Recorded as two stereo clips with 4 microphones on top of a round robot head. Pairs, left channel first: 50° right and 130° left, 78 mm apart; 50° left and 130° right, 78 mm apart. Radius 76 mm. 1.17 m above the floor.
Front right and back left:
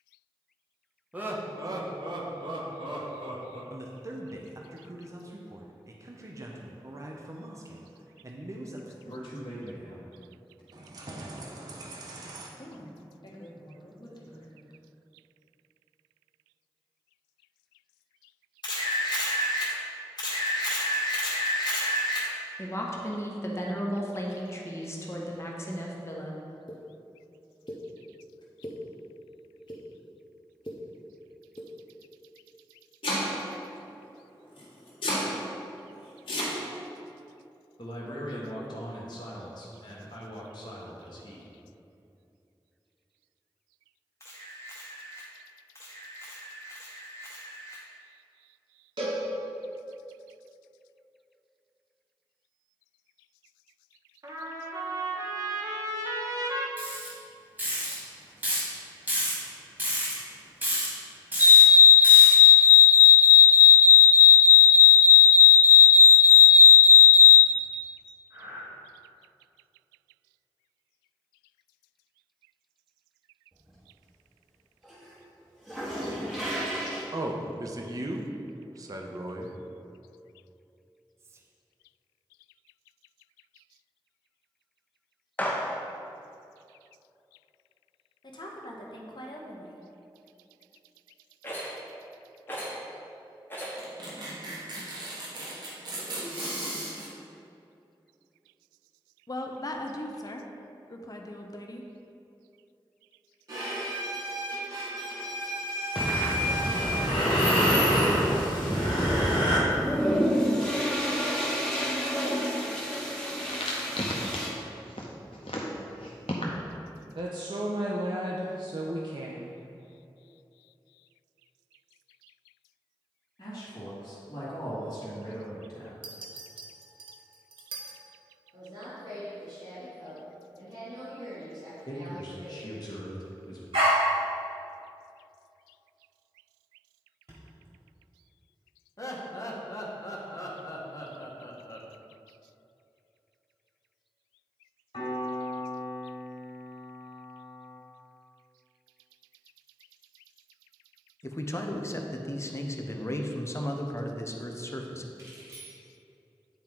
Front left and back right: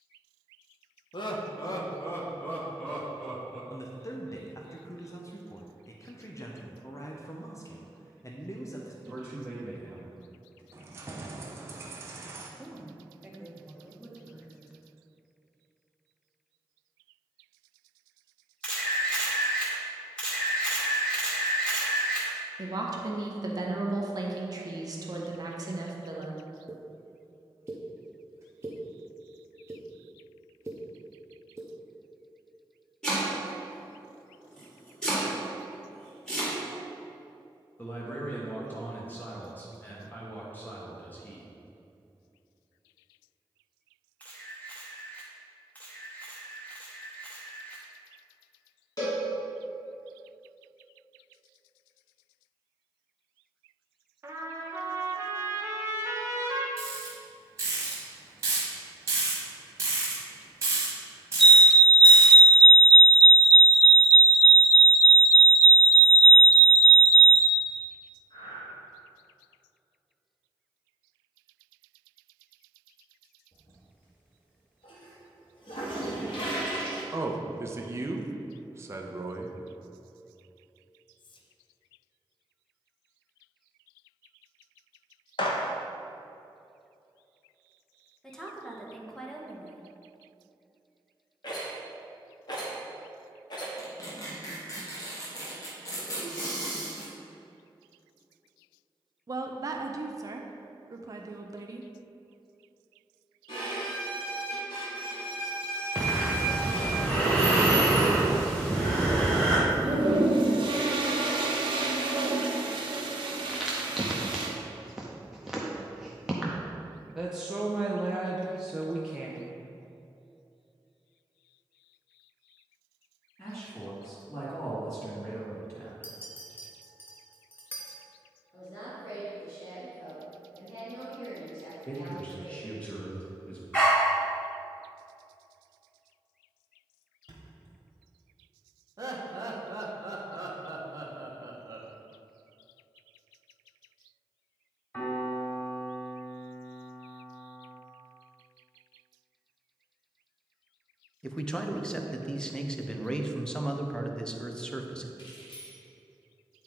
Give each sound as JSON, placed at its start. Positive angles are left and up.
{"t": 1.1, "sound": "laughter", "azimuth_deg": 60, "distance_m": 1.0}
{"t": 3.7, "sound": "a man speaking", "azimuth_deg": 90, "distance_m": 0.7}
{"t": 9.0, "sound": "a man speaking", "azimuth_deg": -45, "distance_m": 1.2}
{"t": 10.7, "sound": "keys jangling", "azimuth_deg": 170, "distance_m": 0.6}
{"t": 12.6, "sound": "a woman speaking", "azimuth_deg": -50, "distance_m": 1.4}
{"t": 18.6, "sound": "a camera shutter", "azimuth_deg": -30, "distance_m": 1.9}
{"t": 22.6, "sound": "a woman speaking", "azimuth_deg": -100, "distance_m": 1.2}
{"t": 26.7, "sound": "a pop", "azimuth_deg": -75, "distance_m": 0.6}
{"t": 33.0, "sound": "chopping", "azimuth_deg": -30, "distance_m": 1.6}
{"t": 37.8, "sound": "a man speaking", "azimuth_deg": -20, "distance_m": 1.1}
{"t": 44.2, "sound": "a camera shutter", "azimuth_deg": -10, "distance_m": 0.5}
{"t": 49.0, "sound": "a cowbell", "azimuth_deg": 100, "distance_m": 2.5}
{"t": 54.2, "sound": "a trumpet", "azimuth_deg": 175, "distance_m": 1.1}
{"t": 56.8, "sound": "a rattle", "azimuth_deg": -170, "distance_m": 1.1}
{"t": 61.4, "sound": "a fire alarm", "azimuth_deg": 140, "distance_m": 1.2}
{"t": 68.3, "sound": "breathing", "azimuth_deg": 75, "distance_m": 1.6}
{"t": 73.5, "sound": "a toilet flushing", "azimuth_deg": 45, "distance_m": 1.6}
{"t": 77.1, "sound": "a man speaking", "azimuth_deg": 175, "distance_m": 0.8}
{"t": 81.2, "sound": "whispering", "azimuth_deg": 70, "distance_m": 0.6}
{"t": 85.4, "sound": "a gunshot", "azimuth_deg": 20, "distance_m": 0.5}
{"t": 88.2, "sound": "a woman speaking", "azimuth_deg": -35, "distance_m": 1.1}
{"t": 91.4, "sound": "a rattle", "azimuth_deg": 15, "distance_m": 1.5}
{"t": 93.8, "sound": "tearing paper", "azimuth_deg": 100, "distance_m": 1.5}
{"t": 96.2, "sound": "breathing", "azimuth_deg": 130, "distance_m": 2.5}
{"t": 99.3, "sound": "a woman speaking", "azimuth_deg": -90, "distance_m": 0.5}
{"t": 103.5, "sound": "a violin", "azimuth_deg": 80, "distance_m": 2.5}
{"t": 106.0, "sound": "breathing", "azimuth_deg": -25, "distance_m": 1.2}
{"t": 109.7, "sound": "a toilet flushing", "azimuth_deg": -130, "distance_m": 1.3}
{"t": 113.5, "sound": "a crack", "azimuth_deg": -45, "distance_m": 0.6}
{"t": 117.2, "sound": "a woman speaking", "azimuth_deg": 145, "distance_m": 0.6}
{"t": 123.4, "sound": "a man speaking", "azimuth_deg": -10, "distance_m": 2.0}
{"t": 126.0, "sound": "a clink", "azimuth_deg": 115, "distance_m": 0.8}
{"t": 128.5, "sound": "a woman speaking", "azimuth_deg": 95, "distance_m": 2.5}
{"t": 131.8, "sound": "a man speaking", "azimuth_deg": -25, "distance_m": 1.6}
{"t": 133.7, "sound": "a dog barking", "azimuth_deg": 120, "distance_m": 2.5}
{"t": 137.3, "sound": "a thud", "azimuth_deg": -175, "distance_m": 1.3}
{"t": 139.0, "sound": "laughter", "azimuth_deg": -90, "distance_m": 1.3}
{"t": 144.9, "sound": "a piano", "azimuth_deg": -20, "distance_m": 2.5}
{"t": 151.2, "sound": "a man speaking", "azimuth_deg": -25, "distance_m": 0.7}
{"t": 155.2, "sound": "keys jangling", "azimuth_deg": 75, "distance_m": 1.5}